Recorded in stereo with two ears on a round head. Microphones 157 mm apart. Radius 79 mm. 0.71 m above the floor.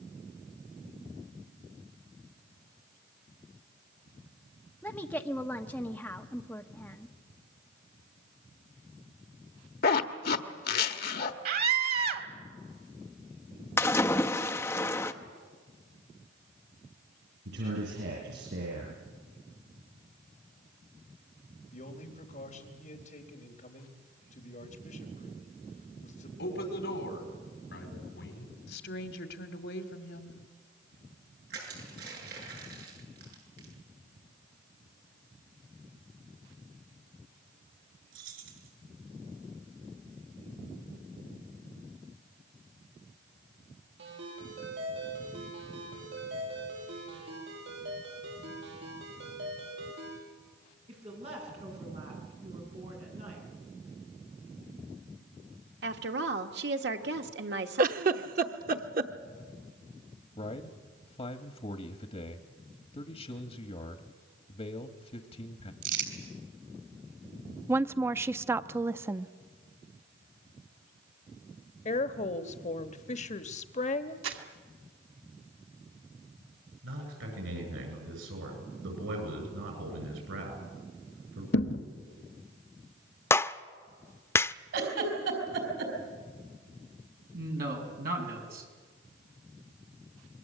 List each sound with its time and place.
4.8 s a woman speaking: 10° left (ahead or behind), 1.2 m
9.8 s a zipper: 60° left (ahead or behind), 1.2 m
11.4 s a scream: 60° right (ahead or behind), 2 m
13.8 s a splash: 15° left (ahead or behind), 0.9 m
17.4 s a man speaking: 75° right (ahead or behind), 8.5 m
21.7 s a man speaking: 40° left (ahead or behind), 3.5 m
26.4 s a man speaking: 60° left (ahead or behind), 5.5 m
28.7 s a woman speaking: 70° left (ahead or behind), 2 m
31.5 s crushing: 55° right (ahead or behind), 8.5 m
38.1 s keys jangling: 85° right, 6 m
44.0 s a ringtone: 70° right (ahead or behind), 9 m
50.9 s a woman speaking: 35° right (ahead or behind), 8.5 m
55.8 s a woman speaking: 65° right (ahead or behind), 1.7 m
57.8 s a giggle: 55° right (ahead or behind), 0.9 m
60.4 s a man speaking: 35° left (ahead or behind), 1.3 m
65.8 s crumpling: 80° right, 4 m
67.7 s a woman speaking: 15° right (ahead or behind), 0.5 m
71.8 s a woman speaking: 40° left (ahead or behind), 1.1 m
74.2 s crumpling: 90° right, 2.5 m
76.8 s a man speaking: 85° right, 9.5 m
81.5 s a thud: 65° left (ahead or behind), 1.3 m
83.3 s a clap: 15° left (ahead or behind), 0.6 m
84.7 s a giggle: 75° right (ahead or behind), 5 m
87.3 s a man speaking: 55° right (ahead or behind), 5.5 m